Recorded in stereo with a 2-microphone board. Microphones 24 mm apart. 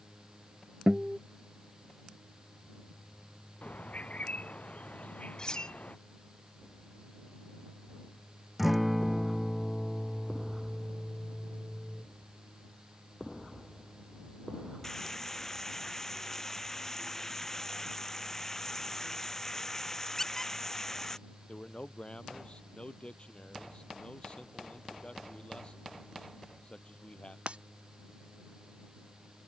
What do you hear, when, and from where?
0.9 s a guitar: 30° right (ahead or behind)
3.6 s a bird: 75° left (ahead or behind)
5.4 s cutlery clinking: 30° left (ahead or behind)
8.6 s a guitar: 10° right (ahead or behind)
14.8 s frying: 20° left (ahead or behind)
20.2 s a squeak: 20° left (ahead or behind)
21.5 s a man speaking: 45° left (ahead or behind)
27.5 s breaking glass: 55° right (ahead or behind)